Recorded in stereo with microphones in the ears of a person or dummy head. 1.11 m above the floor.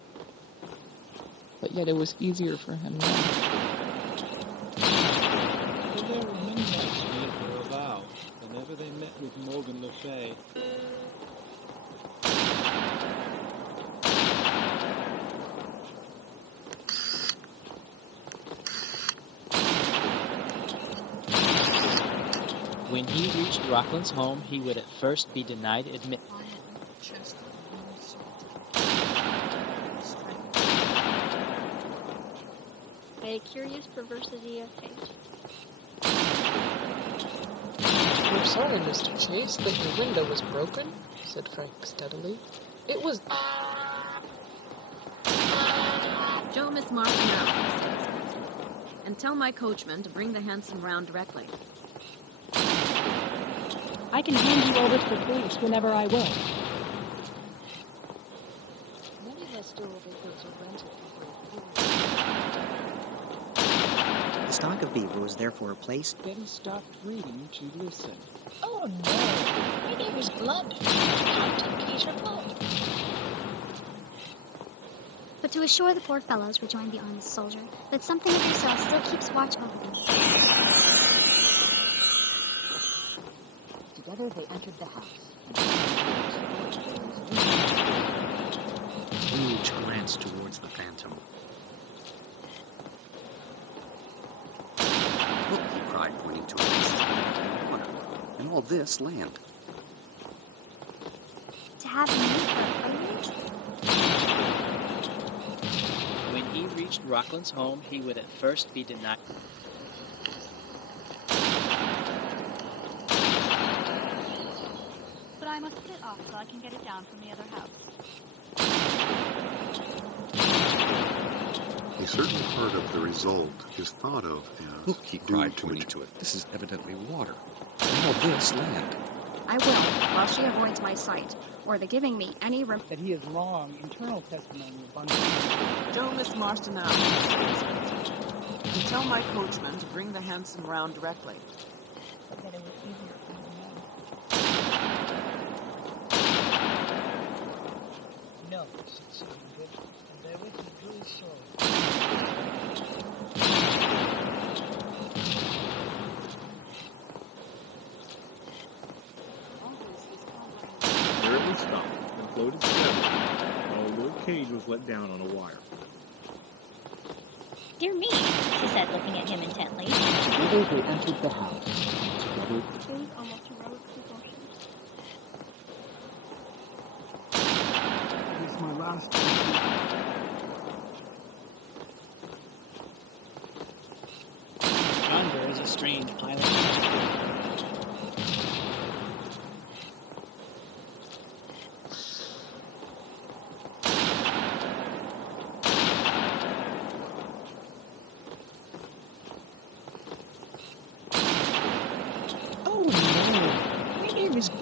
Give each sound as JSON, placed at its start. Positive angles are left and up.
{"t": 1.6, "sound": "a woman speaking", "side_deg": 25}
{"t": 5.9, "sound": "a man speaking", "side_deg": -30}
{"t": 10.6, "sound": "a piano", "side_deg": -75}
{"t": 16.7, "sound": "a camera shutter", "side_deg": -55}
{"t": 22.9, "sound": "a man speaking", "side_deg": 30}
{"t": 26.3, "sound": "a man speaking", "side_deg": -85}
{"t": 33.2, "sound": "a woman speaking", "side_deg": 10}
{"t": 38.3, "sound": "a woman speaking", "side_deg": -20}
{"t": 43.3, "sound": "a buzzer", "side_deg": -25}
{"t": 46.5, "sound": "a woman speaking", "side_deg": -80}
{"t": 54.1, "sound": "a woman speaking", "side_deg": 25}
{"t": 59.2, "sound": "a woman speaking", "side_deg": -25}
{"t": 64.5, "sound": "a man speaking", "side_deg": -55}
{"t": 66.2, "sound": "a woman speaking", "side_deg": -25}
{"t": 68.6, "sound": "a woman speaking", "side_deg": -25}
{"t": 75.4, "sound": "a woman speaking", "side_deg": 75}
{"t": 79.9, "sound": "a chime", "side_deg": -15}
{"t": 84.0, "sound": "a man speaking", "side_deg": -20}
{"t": 89.3, "sound": "a man speaking", "side_deg": -50}
{"t": 95.5, "sound": "a man speaking", "side_deg": -70}
{"t": 101.8, "sound": "a woman speaking", "side_deg": 65}
{"t": 106.3, "sound": "a man speaking", "side_deg": 55}
{"t": 109.3, "sound": "a bird", "side_deg": -50}
{"t": 115.4, "sound": "a woman speaking", "side_deg": -5}
{"t": 122.0, "sound": "a man speaking", "side_deg": -80}
{"t": 124.9, "sound": "a man speaking", "side_deg": -45}
{"t": 129.5, "sound": "a woman speaking", "side_deg": -65}
{"t": 132.9, "sound": "a woman speaking", "side_deg": -30}
{"t": 135.9, "sound": "a woman speaking", "side_deg": -15}
{"t": 142.3, "sound": "a woman speaking", "side_deg": 10}
{"t": 148.4, "sound": "a man speaking", "side_deg": 55}
{"t": 159.6, "sound": "a woman speaking", "side_deg": 55}
{"t": 161.2, "sound": "a man speaking", "side_deg": 70}
{"t": 167.8, "sound": "a woman speaking", "side_deg": 30}
{"t": 170.2, "sound": "a man speaking", "side_deg": -25}
{"t": 172.7, "sound": "a woman speaking", "side_deg": 15}
{"t": 178.3, "sound": "a man speaking", "side_deg": 15}
{"t": 185.1, "sound": "a man speaking", "side_deg": 45}
{"t": 191.9, "sound": "a drill", "side_deg": 75}
{"t": 202.7, "sound": "a woman speaking", "side_deg": -50}